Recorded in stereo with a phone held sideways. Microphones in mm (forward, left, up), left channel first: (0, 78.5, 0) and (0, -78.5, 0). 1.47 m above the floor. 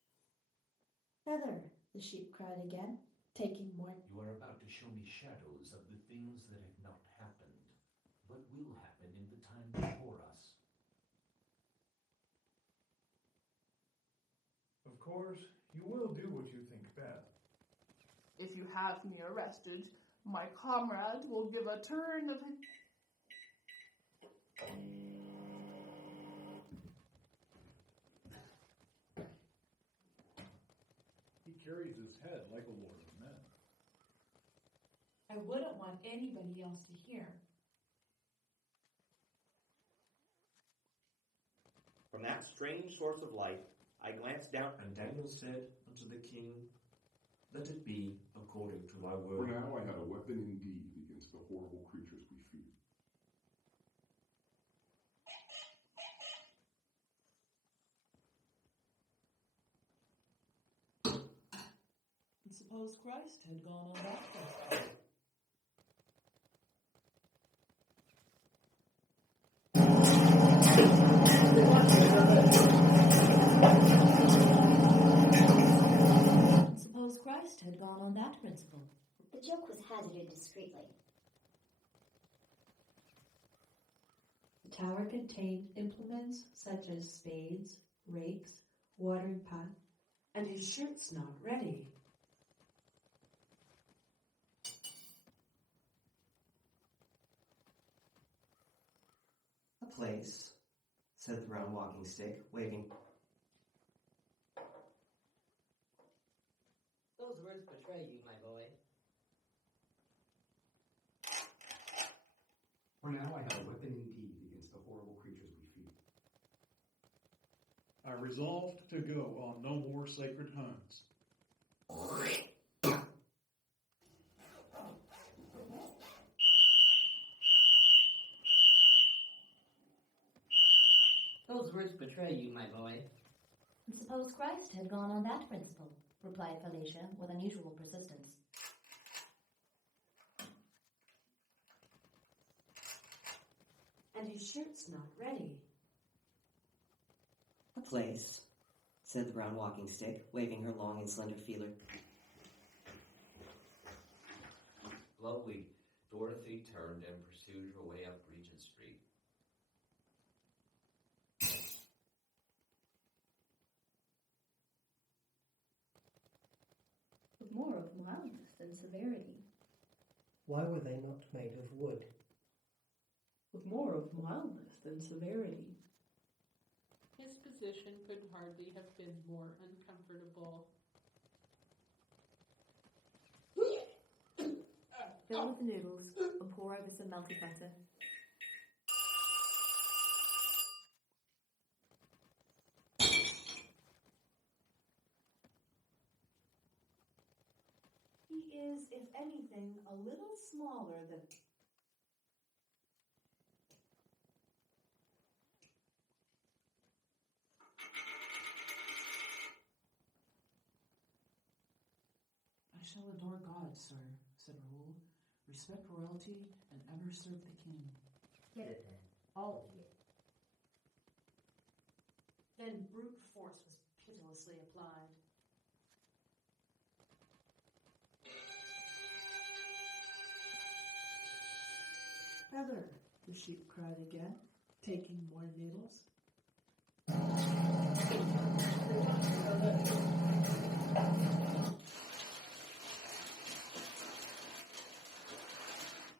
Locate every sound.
1.3 s a woman speaking: 35° left (ahead or behind), 0.8 m
4.0 s a man speaking: 25° left (ahead or behind), 1.8 m
9.7 s a door slam: 20° left (ahead or behind), 1.2 m
14.8 s a man speaking: 80° left, 1.0 m
18.4 s a woman speaking: 20° left (ahead or behind), 0.5 m
22.6 s a microwave: 55° right (ahead or behind), 0.9 m
26.7 s footsteps: 5° right (ahead or behind), 1.5 m; by 30.6 s 35° left (ahead or behind), 2.5 m
31.4 s a man speaking: 15° left (ahead or behind), 1.4 m
35.3 s a woman speaking: 25° left (ahead or behind), 1.7 m
42.1 s a man speaking: 55° right (ahead or behind), 0.5 m
44.8 s a man speaking: 75° left (ahead or behind), 1.3 m
49.4 s a man speaking: 70° left (ahead or behind), 1.6 m
55.3 s a squeak: 20° right (ahead or behind), 0.5 m
61.0 s a thud: 20° left (ahead or behind), 2.5 m
62.5 s a woman speaking: 45° left (ahead or behind), 0.7 m
63.9 s a sliding door: 45° left (ahead or behind), 1.1 m
69.7 s hammering: 55° left (ahead or behind), 0.9 m
76.7 s a woman speaking: 50° left (ahead or behind), 0.7 m
79.3 s a woman speaking: 45° left (ahead or behind), 1.6 m
84.6 s a woman speaking: 55° left (ahead or behind), 1.8 m
90.3 s a woman speaking: 50° left (ahead or behind), 1.6 m
94.6 s cutlery clinking: 25° left (ahead or behind), 1.7 m
99.8 s a man speaking: 20° left (ahead or behind), 1.7 m
102.9 s a clink: 30° left (ahead or behind), 1.1 m
107.2 s a man speaking: 40° left (ahead or behind), 2.5 m
111.2 s a rattle: 50° right (ahead or behind), 0.6 m
113.0 s a man speaking: 50° left (ahead or behind), 2.5 m
118.0 s a man speaking: 65° left (ahead or behind), 0.8 m
121.9 s throat clearing: 5° right (ahead or behind), 1.0 m
124.0 s a zipper: centre (ahead or behind), 1.5 m
126.4 s a fire alarm: 50° left (ahead or behind), 1.5 m
131.5 s a man speaking: 10° left (ahead or behind), 1.0 m
133.9 s a woman speaking: 5° left (ahead or behind), 1.1 m
138.5 s a rattle: 65° left (ahead or behind), 0.7 m
144.1 s a woman speaking: 50° left (ahead or behind), 1.6 m
147.8 s a man speaking: 40° left (ahead or behind), 0.7 m
151.8 s footsteps: 10° right (ahead or behind), 1.6 m; by 155.1 s 35° left (ahead or behind), 1.8 m
155.2 s a man speaking: 35° left (ahead or behind), 2.5 m
161.4 s breaking glass: 15° left (ahead or behind), 1.7 m
167.4 s a woman speaking: 65° right (ahead or behind), 0.6 m
170.5 s a man speaking: 60° right (ahead or behind), 0.7 m
173.5 s a woman speaking: 55° left (ahead or behind), 1.0 m
177.2 s a woman speaking: 35° left (ahead or behind), 0.8 m
183.6 s a shout: 35° left (ahead or behind), 1.4 m
185.3 s a woman speaking: 15° left (ahead or behind), 0.6 m
187.3 s a microwave: 35° left (ahead or behind), 1.2 m
188.9 s a phone ringing: 50° left (ahead or behind), 1.3 m
193.0 s breaking glass: 35° right (ahead or behind), 1.1 m
198.3 s a woman speaking: 45° left (ahead or behind), 2 m
201.3 s a finger snap: 40° left (ahead or behind), 2 m
207.6 s a dropped coin: 30° left (ahead or behind), 1.6 m
212.7 s a woman speaking: 15° left (ahead or behind), 1.7 m
218.6 s a woman speaking: 5° right (ahead or behind), 1.0 m
222.6 s a woman speaking: 45° left (ahead or behind), 2 m
228.2 s a violin: 35° left (ahead or behind), 2 m
232.5 s a woman speaking: 15° left (ahead or behind), 1.8 m
237.1 s hammering: 75° left (ahead or behind), 1.0 m
241.8 s crumpling: 40° left (ahead or behind), 1.7 m